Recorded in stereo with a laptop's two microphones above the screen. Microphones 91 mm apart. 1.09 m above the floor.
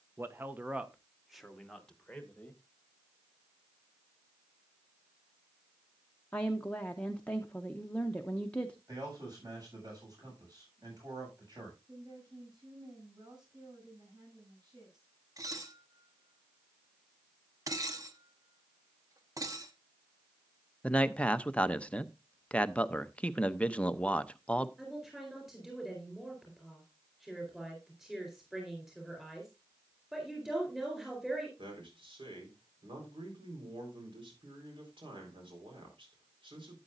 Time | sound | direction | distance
0.2 | a man speaking | 30° right (ahead or behind) | 0.7 m
6.3 | a woman speaking | 15° left (ahead or behind) | 0.7 m
8.9 | a man speaking | 45° right (ahead or behind) | 7.5 m
11.9 | a woman speaking | 55° right (ahead or behind) | 10 m
15.4 | dishes clattering | 40° right (ahead or behind) | 1.3 m
20.8 | a man speaking | 15° left (ahead or behind) | 0.8 m
24.8 | a woman speaking | 5° right (ahead or behind) | 4 m
31.6 | a man speaking | 65° right (ahead or behind) | 4.5 m